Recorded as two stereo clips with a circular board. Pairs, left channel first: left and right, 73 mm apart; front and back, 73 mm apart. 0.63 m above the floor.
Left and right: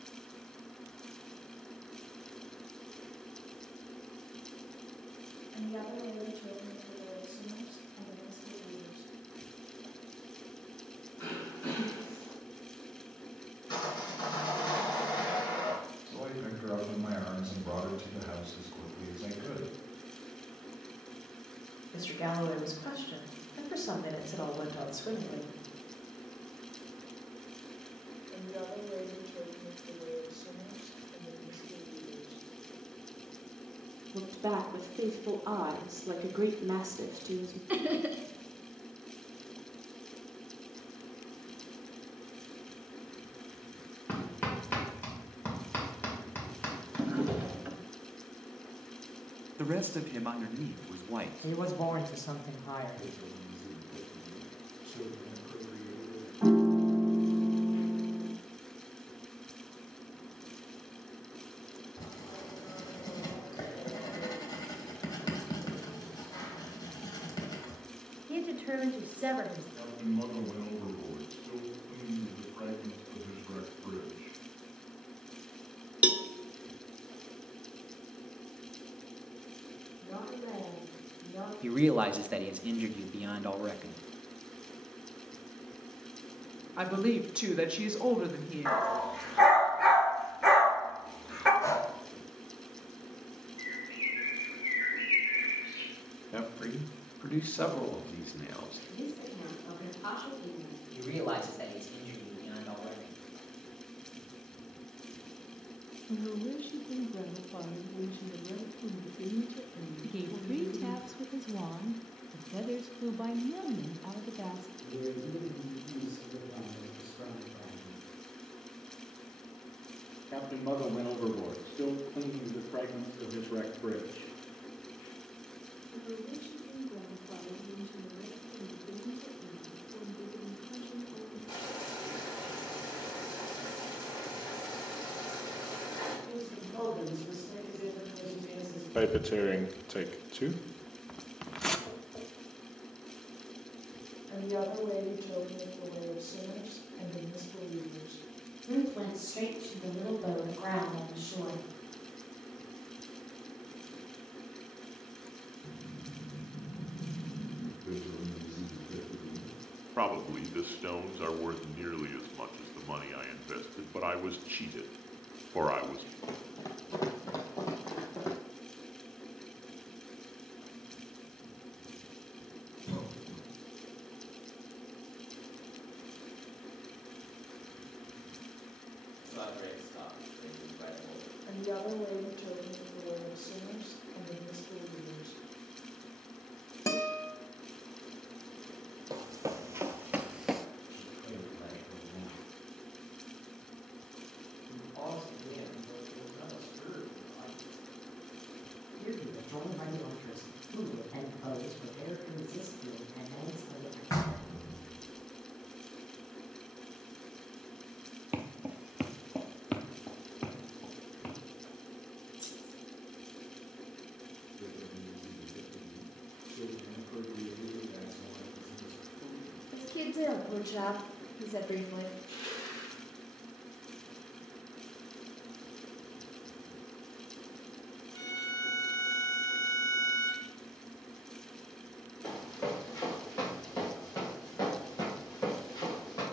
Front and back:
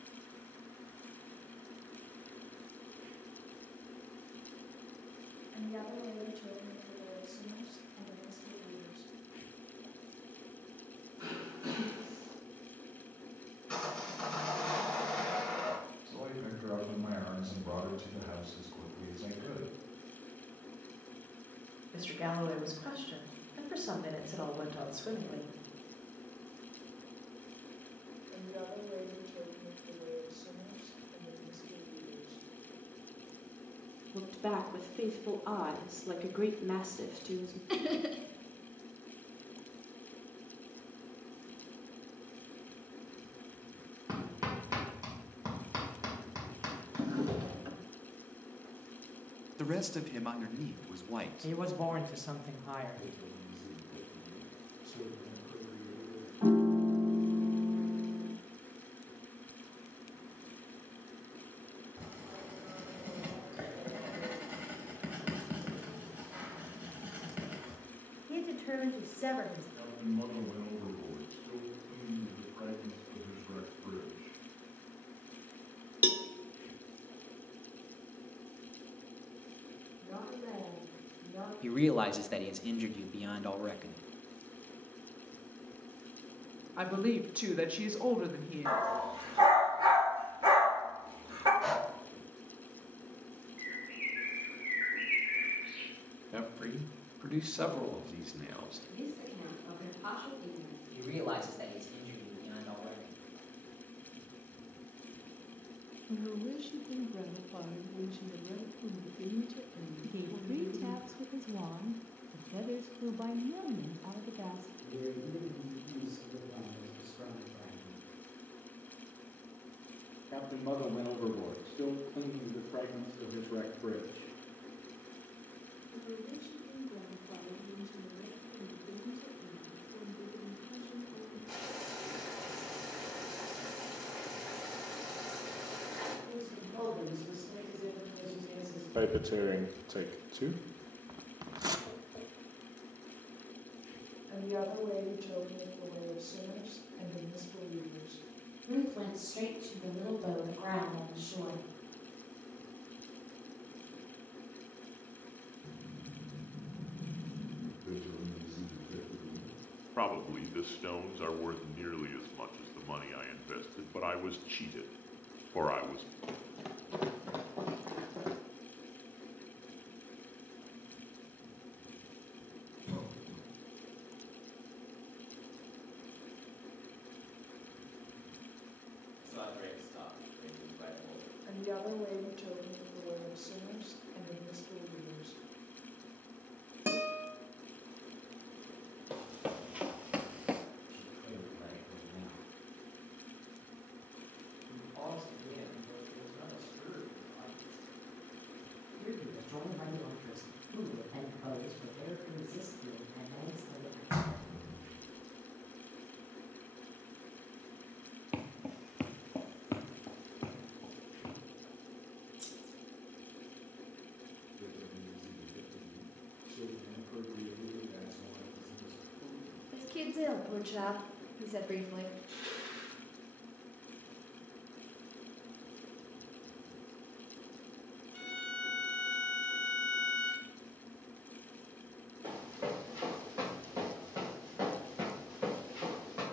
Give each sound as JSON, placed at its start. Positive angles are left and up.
{"t": 5.5, "sound": "a woman speaking", "azimuth_deg": 90, "distance_m": 3.5}
{"t": 11.2, "sound": "throat clearing", "azimuth_deg": 150, "distance_m": 2.5}
{"t": 13.7, "sound": "sawing", "azimuth_deg": 80, "distance_m": 3.0}
{"t": 16.1, "sound": "a man speaking", "azimuth_deg": -175, "distance_m": 2.5}
{"t": 21.9, "sound": "a woman speaking", "azimuth_deg": 110, "distance_m": 2.5}
{"t": 28.3, "sound": "a woman speaking", "azimuth_deg": -175, "distance_m": 2.5}
{"t": 34.1, "sound": "a woman speaking", "azimuth_deg": -105, "distance_m": 0.8}
{"t": 37.7, "sound": "laughter", "azimuth_deg": -105, "distance_m": 0.9}
{"t": 44.1, "sound": "hammering", "azimuth_deg": 150, "distance_m": 2.5}
{"t": 47.0, "sound": "a drawer", "azimuth_deg": -160, "distance_m": 1.1}
{"t": 49.6, "sound": "a man speaking", "azimuth_deg": -95, "distance_m": 0.6}
{"t": 51.4, "sound": "a man speaking", "azimuth_deg": 95, "distance_m": 1.1}
{"t": 53.0, "sound": "a man speaking", "azimuth_deg": 15, "distance_m": 1.4}
{"t": 56.4, "sound": "a piano", "azimuth_deg": -150, "distance_m": 0.9}
{"t": 62.0, "sound": "writing", "azimuth_deg": 115, "distance_m": 1.5}
{"t": 68.3, "sound": "a woman speaking", "azimuth_deg": -35, "distance_m": 1.0}
{"t": 69.8, "sound": "a man speaking", "azimuth_deg": 180, "distance_m": 2.5}
{"t": 76.0, "sound": "a cowbell", "azimuth_deg": -145, "distance_m": 0.5}
{"t": 80.0, "sound": "a woman speaking", "azimuth_deg": 125, "distance_m": 3.5}
{"t": 81.6, "sound": "a man speaking", "azimuth_deg": -70, "distance_m": 0.5}
{"t": 86.8, "sound": "a woman speaking", "azimuth_deg": -140, "distance_m": 0.7}
{"t": 88.7, "sound": "a dog barking", "azimuth_deg": 175, "distance_m": 2.5}
{"t": 91.6, "sound": "breathing", "azimuth_deg": 85, "distance_m": 0.7}
{"t": 93.6, "sound": "a bird", "azimuth_deg": 90, "distance_m": 2.5}
{"t": 96.3, "sound": "a man speaking", "azimuth_deg": 125, "distance_m": 0.8}
{"t": 98.9, "sound": "a woman speaking", "azimuth_deg": 145, "distance_m": 4.5}
{"t": 100.9, "sound": "a man speaking", "azimuth_deg": 155, "distance_m": 3.0}
{"t": 106.1, "sound": "a woman speaking", "azimuth_deg": 65, "distance_m": 0.6}
{"t": 110.0, "sound": "a woman speaking", "azimuth_deg": -170, "distance_m": 0.6}
{"t": 114.8, "sound": "a man speaking", "azimuth_deg": 115, "distance_m": 3.0}
{"t": 120.3, "sound": "a man speaking", "azimuth_deg": 30, "distance_m": 1.1}
{"t": 125.9, "sound": "a woman speaking", "azimuth_deg": 30, "distance_m": 1.6}
{"t": 131.5, "sound": "boiling", "azimuth_deg": 100, "distance_m": 3.5}
{"t": 136.3, "sound": "a man speaking", "azimuth_deg": 180, "distance_m": 2.0}
{"t": 138.9, "sound": "tearing paper", "azimuth_deg": 175, "distance_m": 0.5}
{"t": 141.9, "sound": "tapping", "azimuth_deg": 30, "distance_m": 2.0}
{"t": 144.3, "sound": "a woman speaking", "azimuth_deg": 140, "distance_m": 5.5}
{"t": 148.7, "sound": "a woman speaking", "azimuth_deg": 165, "distance_m": 2.5}
{"t": 155.6, "sound": "a whoosh", "azimuth_deg": 85, "distance_m": 1.9}
{"t": 157.8, "sound": "a man speaking", "azimuth_deg": 150, "distance_m": 4.5}
{"t": 160.0, "sound": "a man speaking", "azimuth_deg": -50, "distance_m": 0.6}
{"t": 166.2, "sound": "running footsteps", "azimuth_deg": 75, "distance_m": 0.9}
{"t": 172.9, "sound": "a cough", "azimuth_deg": 125, "distance_m": 2.5}
{"t": 179.2, "sound": "a man speaking", "azimuth_deg": 115, "distance_m": 4.5}
{"t": 181.4, "sound": "a woman speaking", "azimuth_deg": 95, "distance_m": 2.0}
{"t": 186.9, "sound": "a guitar", "azimuth_deg": 130, "distance_m": 0.7}
{"t": 189.1, "sound": "running footsteps", "azimuth_deg": -110, "distance_m": 1.0}
{"t": 190.9, "sound": "a man speaking", "azimuth_deg": 65, "distance_m": 2.5}
{"t": 194.7, "sound": "a man speaking", "azimuth_deg": 110, "distance_m": 4.5}
{"t": 199.0, "sound": "a man speaking", "azimuth_deg": 145, "distance_m": 4.5}
{"t": 204.1, "sound": "knocking", "azimuth_deg": 130, "distance_m": 2.5}
{"t": 208.3, "sound": "footsteps", "azimuth_deg": -135, "distance_m": 0.7}
{"t": 212.4, "sound": "scissors", "azimuth_deg": 95, "distance_m": 2.5}
{"t": 214.6, "sound": "a man speaking", "azimuth_deg": 110, "distance_m": 3.0}
{"t": 219.7, "sound": "a woman speaking", "azimuth_deg": 100, "distance_m": 1.1}
{"t": 222.2, "sound": "crushing", "azimuth_deg": 115, "distance_m": 5.0}
{"t": 228.1, "sound": "a violin", "azimuth_deg": 80, "distance_m": 1.7}
{"t": 232.2, "sound": "running footsteps", "azimuth_deg": 145, "distance_m": 4.0}